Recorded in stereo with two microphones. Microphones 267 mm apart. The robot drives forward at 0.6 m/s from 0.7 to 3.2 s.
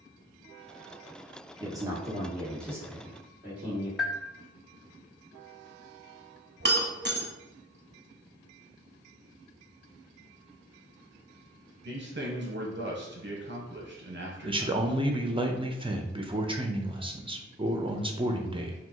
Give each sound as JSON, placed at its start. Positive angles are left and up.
{"t": 1.6, "sound": "a man speaking", "side_deg": -15, "distance_m": 0.9}
{"t": 4.0, "sound": "a bell", "side_deg": 0, "distance_m": 0.5}
{"t": 6.6, "sound": "breaking glass", "side_deg": -40, "distance_m": 0.7}
{"t": 11.8, "sound": "a man speaking", "side_deg": -45, "distance_m": 0.9}
{"t": 14.4, "sound": "a man speaking", "side_deg": -20, "distance_m": 0.6}